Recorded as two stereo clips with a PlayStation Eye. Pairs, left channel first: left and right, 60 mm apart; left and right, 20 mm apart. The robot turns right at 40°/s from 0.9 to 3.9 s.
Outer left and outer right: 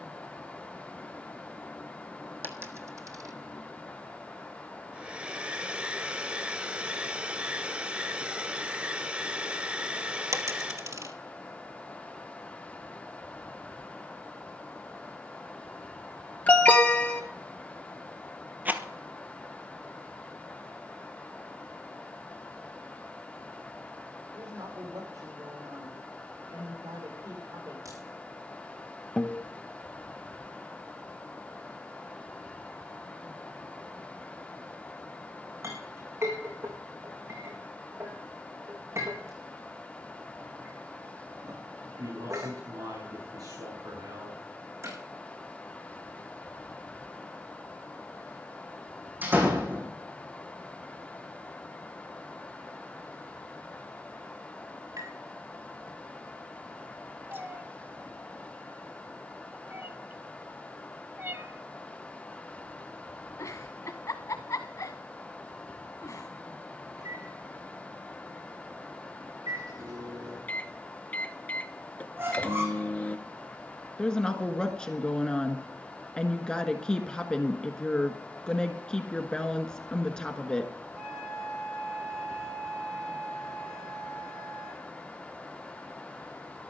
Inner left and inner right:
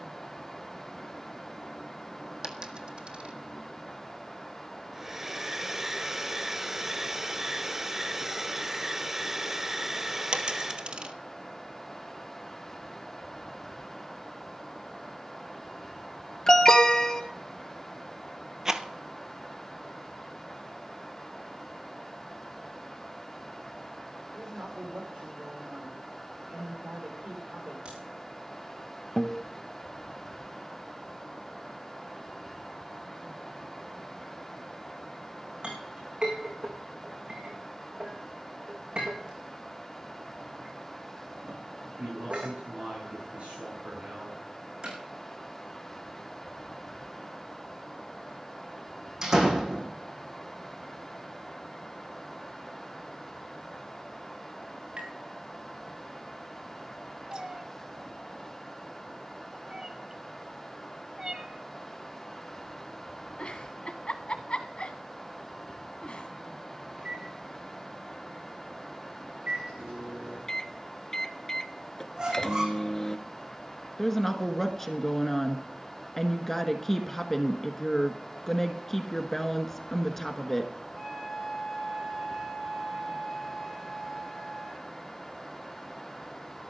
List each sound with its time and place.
2.4 s a dropped coin: 35° right (ahead or behind), 1.5 m; by 3.4 s 70° right (ahead or behind), 1.5 m
4.9 s a hair dryer: 20° right (ahead or behind), 1.3 m
10.3 s a dropped coin: 60° right (ahead or behind), 1.4 m
16.5 s an alarm: 30° left (ahead or behind), 1.5 m
18.6 s a rattle: 30° right (ahead or behind), 1.0 m
24.3 s a woman speaking: 70° right (ahead or behind), 6 m
27.9 s a crack: 65° right (ahead or behind), 6 m
29.2 s a guitar: 5° left (ahead or behind), 0.9 m
35.6 s a clink: 50° right (ahead or behind), 4.5 m
42.0 s a man speaking: 80° right, 7 m
44.8 s hammering: 50° right (ahead or behind), 6 m
49.2 s a door slam: 30° right (ahead or behind), 3 m
55.0 s tapping: 60° right (ahead or behind), 5.5 m
57.3 s a cat meowing: 40° right (ahead or behind), 1.4 m
63.4 s a giggle: 60° left (ahead or behind), 1.9 m
67.0 s a microwave: 65° right (ahead or behind), 9 m
70.5 s a microwave: 30° left (ahead or behind), 0.9 m
72.2 s a squeak: 35° right (ahead or behind), 3 m
74.0 s a woman speaking: 15° left (ahead or behind), 1.2 m
81.0 s a flute: centre (ahead or behind), 4.5 m